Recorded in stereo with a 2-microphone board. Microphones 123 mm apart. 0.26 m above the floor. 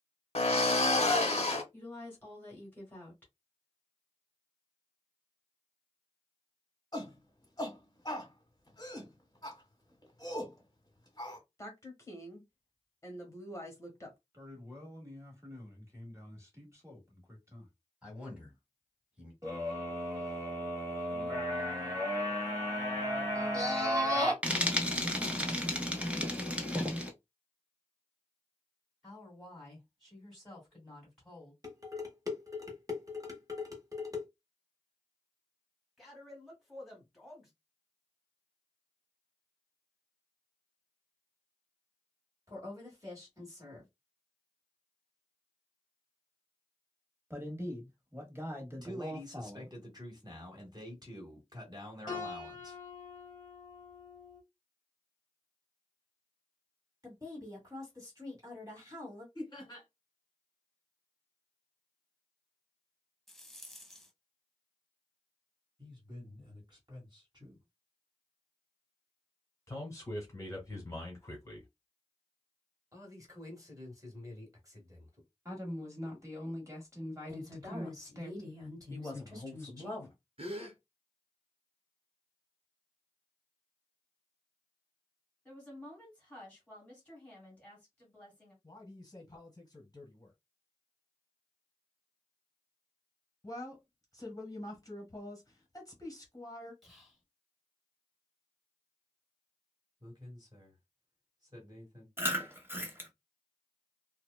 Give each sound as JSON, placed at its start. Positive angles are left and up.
{"t": 0.3, "sound": "a drill", "side_deg": 55, "distance_m": 0.6}
{"t": 1.7, "sound": "a woman speaking", "side_deg": 15, "distance_m": 1.4}
{"t": 6.9, "sound": "a shout", "side_deg": 30, "distance_m": 1.1}
{"t": 11.6, "sound": "a woman speaking", "side_deg": 25, "distance_m": 1.0}
{"t": 14.3, "sound": "a man speaking", "side_deg": -20, "distance_m": 1.0}
{"t": 18.0, "sound": "a man speaking", "side_deg": -10, "distance_m": 1.4}
{"t": 19.4, "sound": "a scream", "side_deg": -25, "distance_m": 1.1}
{"t": 24.4, "sound": "frying", "side_deg": -10, "distance_m": 0.6}
{"t": 29.0, "sound": "a woman speaking", "side_deg": 0, "distance_m": 1.6}
{"t": 31.6, "sound": "dishes clattering", "side_deg": -25, "distance_m": 0.8}
{"t": 36.0, "sound": "a man speaking", "side_deg": 0, "distance_m": 1.7}
{"t": 42.5, "sound": "a woman speaking", "side_deg": -25, "distance_m": 1.0}
{"t": 47.3, "sound": "a man speaking", "side_deg": -20, "distance_m": 1.0}
{"t": 48.7, "sound": "a man speaking", "side_deg": -35, "distance_m": 1.1}
{"t": 52.1, "sound": "a piano", "side_deg": 30, "distance_m": 1.1}
{"t": 57.0, "sound": "a woman speaking", "side_deg": -30, "distance_m": 1.5}
{"t": 59.4, "sound": "laughter", "side_deg": 35, "distance_m": 1.2}
{"t": 63.3, "sound": "a rattle", "side_deg": 0, "distance_m": 0.5}
{"t": 65.8, "sound": "a man speaking", "side_deg": -35, "distance_m": 1.8}
{"t": 69.7, "sound": "a man speaking", "side_deg": 25, "distance_m": 1.2}
{"t": 72.9, "sound": "a man speaking", "side_deg": -25, "distance_m": 1.0}
{"t": 75.5, "sound": "a woman speaking", "side_deg": -25, "distance_m": 1.0}
{"t": 77.3, "sound": "a woman speaking", "side_deg": -30, "distance_m": 1.8}
{"t": 78.9, "sound": "a woman speaking", "side_deg": 20, "distance_m": 1.2}
{"t": 80.4, "sound": "a gasp", "side_deg": -50, "distance_m": 0.6}
{"t": 85.5, "sound": "a woman speaking", "side_deg": 10, "distance_m": 1.7}
{"t": 88.6, "sound": "a man speaking", "side_deg": 30, "distance_m": 1.3}
{"t": 93.4, "sound": "a woman speaking", "side_deg": 30, "distance_m": 1.4}
{"t": 96.8, "sound": "whispering", "side_deg": 0, "distance_m": 0.9}
{"t": 100.0, "sound": "a man speaking", "side_deg": -35, "distance_m": 1.3}
{"t": 102.2, "sound": "chewing", "side_deg": -20, "distance_m": 0.7}